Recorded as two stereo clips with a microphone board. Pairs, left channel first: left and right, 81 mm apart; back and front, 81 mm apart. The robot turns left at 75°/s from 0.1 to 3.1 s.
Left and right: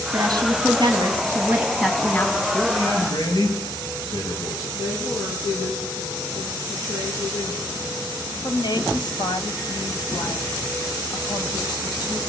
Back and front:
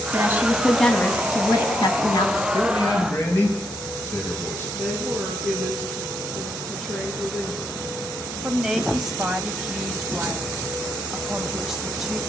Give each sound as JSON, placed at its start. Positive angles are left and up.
{"t": 0.1, "sound": "a woman speaking", "azimuth_deg": -45, "distance_m": 3.5}
{"t": 2.5, "sound": "a man speaking", "azimuth_deg": 160, "distance_m": 7.0}
{"t": 4.7, "sound": "a woman speaking", "azimuth_deg": 90, "distance_m": 8.0}
{"t": 8.4, "sound": "a woman speaking", "azimuth_deg": 85, "distance_m": 2.0}